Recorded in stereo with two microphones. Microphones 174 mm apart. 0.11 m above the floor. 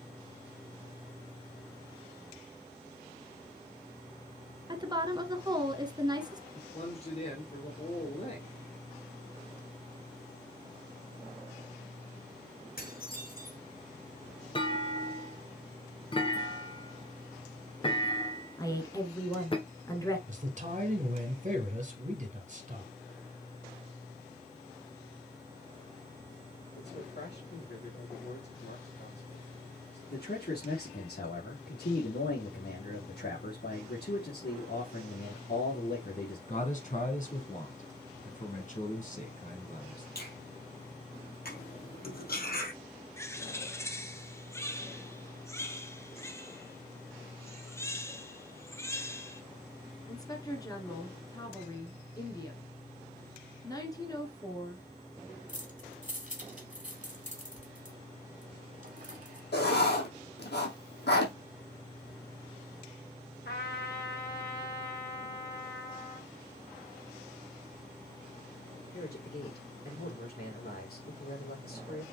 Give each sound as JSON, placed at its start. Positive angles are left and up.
{"t": 4.7, "sound": "a woman speaking", "side_deg": -25, "distance_m": 1.1}
{"t": 6.5, "sound": "a man speaking", "side_deg": 35, "distance_m": 2.0}
{"t": 12.8, "sound": "dishes clattering", "side_deg": 55, "distance_m": 5.5}
{"t": 14.6, "sound": "a clunk", "side_deg": 30, "distance_m": 1.2}
{"t": 18.6, "sound": "a woman speaking", "side_deg": 20, "distance_m": 1.3}
{"t": 20.3, "sound": "a man speaking", "side_deg": -45, "distance_m": 2.5}
{"t": 26.8, "sound": "a man speaking", "side_deg": 75, "distance_m": 5.0}
{"t": 30.1, "sound": "a man speaking", "side_deg": 70, "distance_m": 4.0}
{"t": 36.5, "sound": "a man speaking", "side_deg": 45, "distance_m": 4.0}
{"t": 40.1, "sound": "a finger snap", "side_deg": 65, "distance_m": 3.5}
{"t": 41.5, "sound": "cutlery clinking", "side_deg": 60, "distance_m": 2.0}
{"t": 43.2, "sound": "a bird", "side_deg": 15, "distance_m": 1.0}
{"t": 50.1, "sound": "a woman speaking", "side_deg": 20, "distance_m": 1.7}
{"t": 55.5, "sound": "keys jangling", "side_deg": -45, "distance_m": 2.0}
{"t": 59.5, "sound": "writing", "side_deg": 75, "distance_m": 3.0}
{"t": 63.5, "sound": "a trumpet", "side_deg": 75, "distance_m": 2.5}
{"t": 68.9, "sound": "a man speaking", "side_deg": 60, "distance_m": 5.0}